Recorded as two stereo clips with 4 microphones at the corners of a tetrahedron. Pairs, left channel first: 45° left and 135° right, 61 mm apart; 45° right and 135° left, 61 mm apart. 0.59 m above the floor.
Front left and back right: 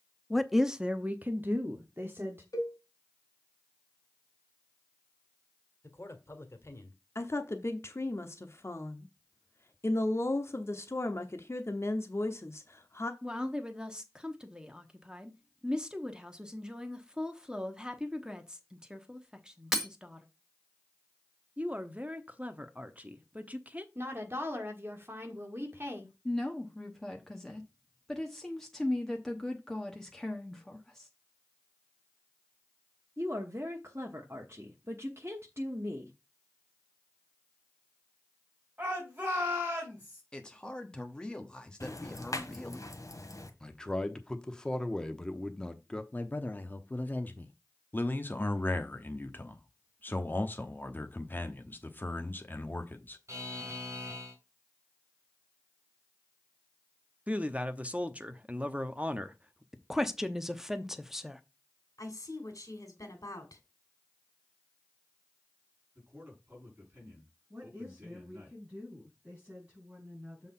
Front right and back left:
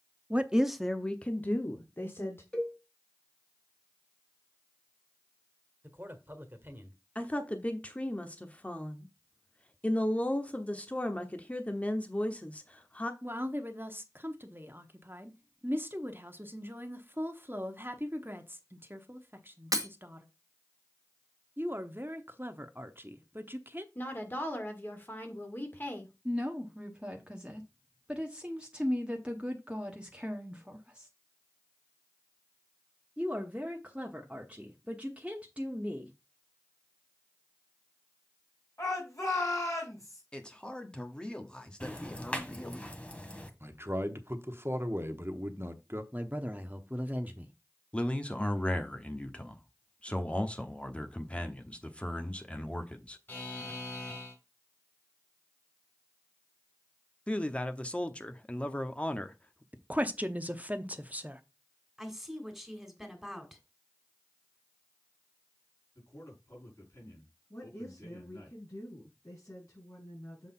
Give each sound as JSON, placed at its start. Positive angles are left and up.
{"t": 0.3, "sound": "a woman speaking", "azimuth_deg": 120, "distance_m": 0.6}
{"t": 2.5, "sound": "a cowbell", "azimuth_deg": 30, "distance_m": 2.5}
{"t": 5.8, "sound": "a man speaking", "azimuth_deg": 80, "distance_m": 1.6}
{"t": 7.2, "sound": "a woman speaking", "azimuth_deg": 15, "distance_m": 0.9}
{"t": 13.2, "sound": "a woman speaking", "azimuth_deg": 155, "distance_m": 1.0}
{"t": 19.7, "sound": "breaking glass", "azimuth_deg": 145, "distance_m": 1.3}
{"t": 21.6, "sound": "a woman speaking", "azimuth_deg": 170, "distance_m": 0.8}
{"t": 23.9, "sound": "a woman speaking", "azimuth_deg": -95, "distance_m": 1.9}
{"t": 26.2, "sound": "a woman speaking", "azimuth_deg": 115, "distance_m": 1.1}
{"t": 33.2, "sound": "a woman speaking", "azimuth_deg": -165, "distance_m": 1.0}
{"t": 38.8, "sound": "a shout", "azimuth_deg": -75, "distance_m": 3.0}
{"t": 40.3, "sound": "a man speaking", "azimuth_deg": 0, "distance_m": 1.2}
{"t": 41.8, "sound": "ticking", "azimuth_deg": 25, "distance_m": 1.4}
{"t": 43.6, "sound": "a man speaking", "azimuth_deg": 115, "distance_m": 1.0}
{"t": 46.1, "sound": "a man speaking", "azimuth_deg": 85, "distance_m": 0.8}
{"t": 47.9, "sound": "a man speaking", "azimuth_deg": 10, "distance_m": 1.1}
{"t": 53.3, "sound": "a buzzer", "azimuth_deg": -100, "distance_m": 4.0}
{"t": 57.3, "sound": "a man speaking", "azimuth_deg": -90, "distance_m": 0.7}
{"t": 59.7, "sound": "a woman speaking", "azimuth_deg": 150, "distance_m": 0.7}
{"t": 62.0, "sound": "a woman speaking", "azimuth_deg": 50, "distance_m": 2.5}
{"t": 66.0, "sound": "a man speaking", "azimuth_deg": -80, "distance_m": 5.0}
{"t": 67.5, "sound": "a woman speaking", "azimuth_deg": -70, "distance_m": 4.5}